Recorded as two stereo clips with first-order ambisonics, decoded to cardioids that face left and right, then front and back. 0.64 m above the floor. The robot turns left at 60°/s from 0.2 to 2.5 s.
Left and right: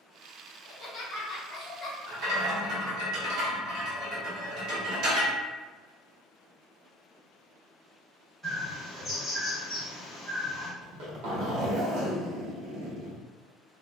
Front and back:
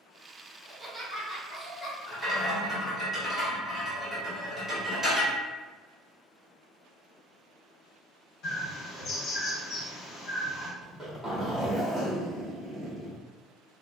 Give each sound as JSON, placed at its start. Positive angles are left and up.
{"t": 0.7, "sound": "laughter", "azimuth_deg": 110, "distance_m": 1.0}
{"t": 2.1, "sound": "a rattle", "azimuth_deg": -75, "distance_m": 1.5}
{"t": 8.4, "sound": "a bird", "azimuth_deg": 0, "distance_m": 1.2}
{"t": 10.8, "sound": "a zipper", "azimuth_deg": -85, "distance_m": 0.9}